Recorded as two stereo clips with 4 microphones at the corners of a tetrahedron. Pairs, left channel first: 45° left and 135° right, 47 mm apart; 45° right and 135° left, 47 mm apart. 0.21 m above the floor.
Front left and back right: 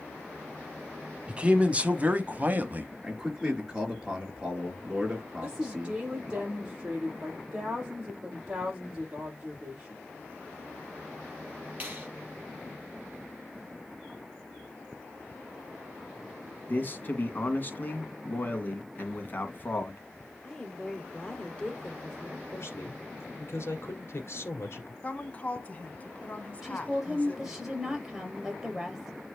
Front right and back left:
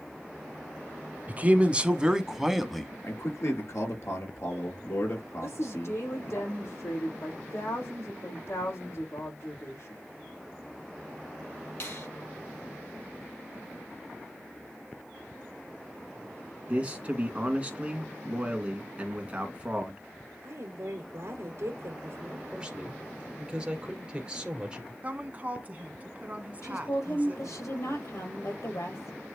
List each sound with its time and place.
1.3 s a man speaking: 170° left, 1.3 m; by 2.9 s 130° right, 1.3 m
3.0 s a man speaking: 70° right, 4 m
5.4 s a woman speaking: 75° right, 6.5 m
11.8 s a finger snap: 80° right, 5.5 m
16.7 s a man speaking: 80° left, 2.5 m
20.4 s a woman speaking: 115° left, 2.5 m
22.5 s a man speaking: 65° left, 2.5 m
25.0 s a woman speaking: 90° left, 1.6 m
26.6 s a woman speaking: 60° right, 4 m